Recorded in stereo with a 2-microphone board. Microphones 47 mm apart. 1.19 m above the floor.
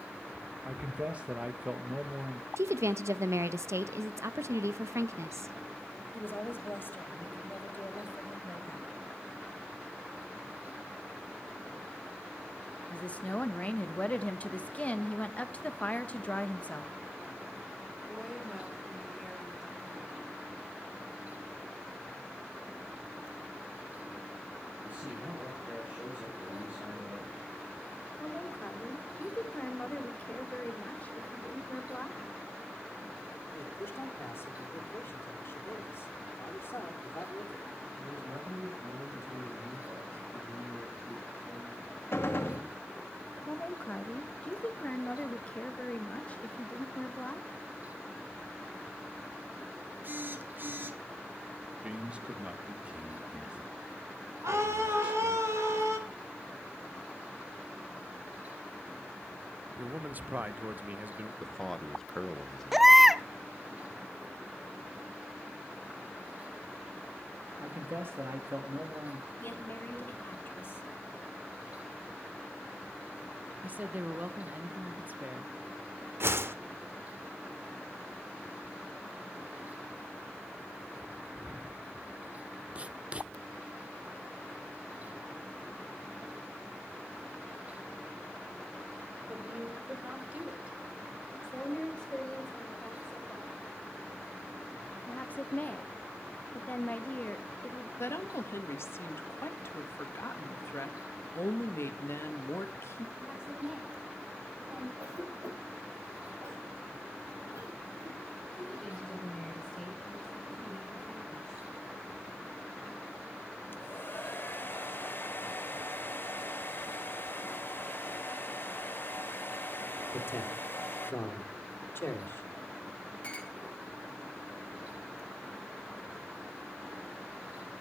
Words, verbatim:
I confess that I felt no more... Chief advantage of the married estate is its opportunity for frankness. He was always blustering. We could never do enough for him lately. As the snow and rain had wetted him to the skin, he went up to the fire to dry himself. Do you think grandmother would care very much if you didn't wear black? James could not be king easily. Your woman's pride towards me has been... The thought he was paralyzed. I confess that I felt no more... Yet married an actress. He said they were welcome to anything he could spare. But you could not do it. Tell your experience on the facts of life. Perhaps it may. But then, my dear, it would... But Uncle Henry seemed quite to have forgotten the threat. Only made Nan more keen. Perhaps it may. Um, the advantage of the married estate is protect, guard, cherish.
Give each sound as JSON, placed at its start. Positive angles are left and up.
{"t": 0.7, "sound": "a man speaking", "side_deg": -30, "distance_m": 1.2}
{"t": 2.6, "sound": "a woman speaking", "side_deg": -80, "distance_m": 1.0}
{"t": 6.1, "sound": "a woman speaking", "side_deg": 45, "distance_m": 3.0}
{"t": 12.9, "sound": "a woman speaking", "side_deg": 30, "distance_m": 1.5}
{"t": 18.1, "sound": "a woman speaking", "side_deg": 0, "distance_m": 6.5}
{"t": 24.8, "sound": "a man speaking", "side_deg": -35, "distance_m": 8.5}
{"t": 28.2, "sound": "a woman speaking", "side_deg": 35, "distance_m": 3.0}
{"t": 33.5, "sound": "a man speaking", "side_deg": 55, "distance_m": 4.0}
{"t": 37.9, "sound": "a man speaking", "side_deg": -65, "distance_m": 7.5}
{"t": 42.1, "sound": "a gunshot", "side_deg": 55, "distance_m": 2.0}
{"t": 43.5, "sound": "a woman speaking", "side_deg": 30, "distance_m": 1.8}
{"t": 50.0, "sound": "a phone buzzing", "side_deg": -45, "distance_m": 2.0}
{"t": 51.8, "sound": "a man speaking", "side_deg": -25, "distance_m": 1.7}
{"t": 54.4, "sound": "a scream", "side_deg": -85, "distance_m": 5.0}
{"t": 59.8, "sound": "a man speaking", "side_deg": -35, "distance_m": 0.8}
{"t": 61.4, "sound": "a man speaking", "side_deg": 10, "distance_m": 0.9}
{"t": 62.7, "sound": "a baby crying", "side_deg": -5, "distance_m": 0.8}
{"t": 67.6, "sound": "a man speaking", "side_deg": -50, "distance_m": 2.0}
{"t": 69.4, "sound": "a woman speaking", "side_deg": 45, "distance_m": 3.5}
{"t": 73.6, "sound": "a woman speaking", "side_deg": -35, "distance_m": 1.4}
{"t": 76.2, "sound": "a whoosh", "side_deg": -60, "distance_m": 1.3}
{"t": 82.8, "sound": "writing", "side_deg": -30, "distance_m": 0.9}
{"t": 89.3, "sound": "a woman speaking", "side_deg": -35, "distance_m": 4.5}
{"t": 91.4, "sound": "a woman speaking", "side_deg": 20, "distance_m": 5.5}
{"t": 95.1, "sound": "a woman speaking", "side_deg": 35, "distance_m": 0.5}
{"t": 98.0, "sound": "a woman speaking", "side_deg": 65, "distance_m": 1.9}
{"t": 103.2, "sound": "a woman speaking", "side_deg": -20, "distance_m": 7.5}
{"t": 105.0, "sound": "a cough", "side_deg": -75, "distance_m": 7.0}
{"t": 108.5, "sound": "a woman speaking", "side_deg": 15, "distance_m": 7.5}
{"t": 113.7, "sound": "a hair dryer", "side_deg": 45, "distance_m": 1.2}
{"t": 120.1, "sound": "a man speaking", "side_deg": 55, "distance_m": 2.5}
{"t": 123.2, "sound": "a clink", "side_deg": 30, "distance_m": 4.0}